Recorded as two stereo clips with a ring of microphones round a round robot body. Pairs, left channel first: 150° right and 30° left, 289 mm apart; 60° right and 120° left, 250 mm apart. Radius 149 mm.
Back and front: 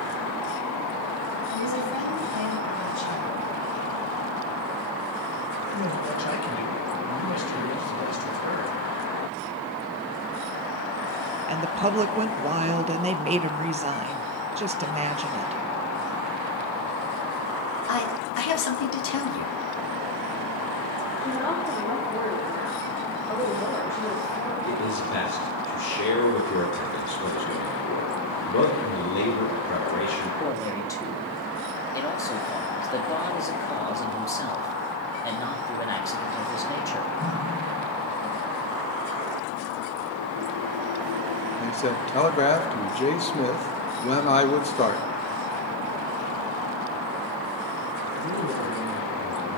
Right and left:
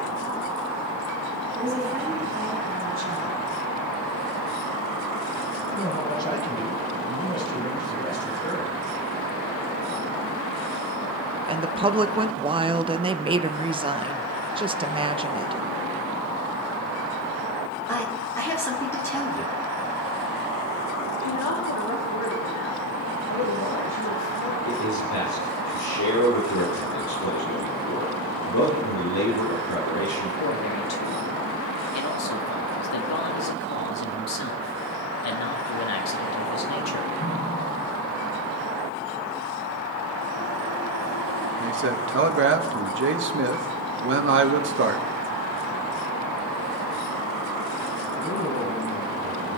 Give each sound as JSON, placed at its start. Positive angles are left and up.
{"t": 1.5, "sound": "a woman speaking", "azimuth_deg": -175, "distance_m": 5.0}
{"t": 5.7, "sound": "a man speaking", "azimuth_deg": -135, "distance_m": 4.0}
{"t": 11.5, "sound": "a woman speaking", "azimuth_deg": 75, "distance_m": 0.8}
{"t": 17.9, "sound": "a woman speaking", "azimuth_deg": -140, "distance_m": 2.0}
{"t": 21.2, "sound": "a woman speaking", "azimuth_deg": -70, "distance_m": 2.5}
{"t": 24.6, "sound": "a man speaking", "azimuth_deg": -100, "distance_m": 3.0}
{"t": 30.4, "sound": "a man speaking", "azimuth_deg": -70, "distance_m": 2.0}
{"t": 37.2, "sound": "a running tap", "azimuth_deg": -85, "distance_m": 9.5}
{"t": 41.6, "sound": "a man speaking", "azimuth_deg": 145, "distance_m": 1.4}
{"t": 48.1, "sound": "a woman speaking", "azimuth_deg": -100, "distance_m": 5.5}